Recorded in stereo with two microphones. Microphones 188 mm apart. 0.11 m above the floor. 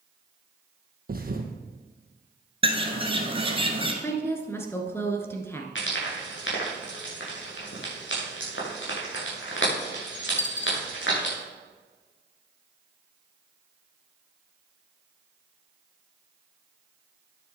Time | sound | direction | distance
1.1 | a thud | 50° right (ahead or behind) | 1.7 m
2.6 | a bird | 30° right (ahead or behind) | 1.5 m
4.0 | a woman speaking | 15° left (ahead or behind) | 1.6 m
5.8 | frying | 85° left | 5 m
10.4 | a dropped coin | 80° left | 1.1 m